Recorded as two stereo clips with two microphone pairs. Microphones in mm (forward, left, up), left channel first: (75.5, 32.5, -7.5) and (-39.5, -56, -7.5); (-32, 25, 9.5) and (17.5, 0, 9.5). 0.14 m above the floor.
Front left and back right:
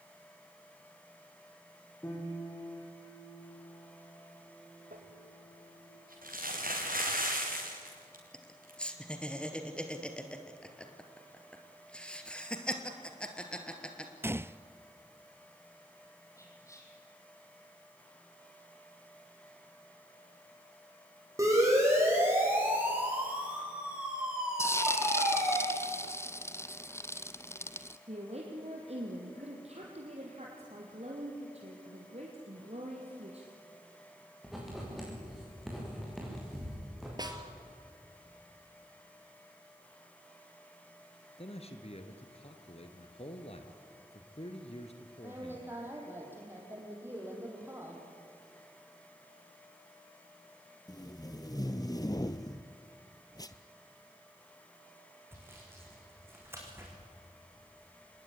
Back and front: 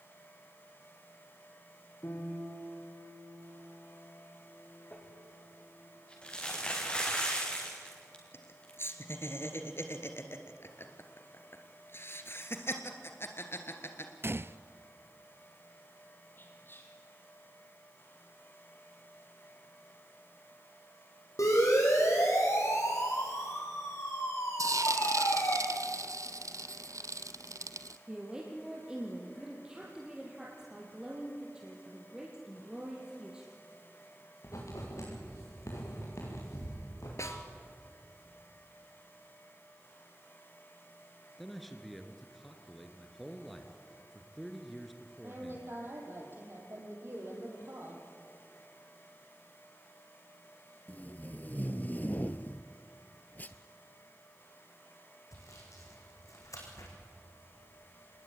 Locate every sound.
2.0 s a piano: 105° left, 5.5 m
4.9 s crumpling: 135° right, 5.5 m
8.3 s laughter: 120° left, 2.5 m
14.2 s a gunshot: 70° right, 0.5 m
16.4 s whispering: 105° left, 5 m
21.4 s a siren: 150° left, 7.5 m; by 25.6 s 125° left, 8.5 m
24.6 s frying: 35° right, 0.9 m
28.1 s a woman speaking: 100° right, 4 m
34.4 s writing: 130° left, 7.5 m
37.2 s a snare drum: 160° left, 2.0 m
41.4 s a man speaking: 65° left, 2 m
45.2 s a woman speaking: 70° right, 6 m
50.9 s tape being pulled: 100° left, 0.8 m
55.3 s sawing: 145° left, 6 m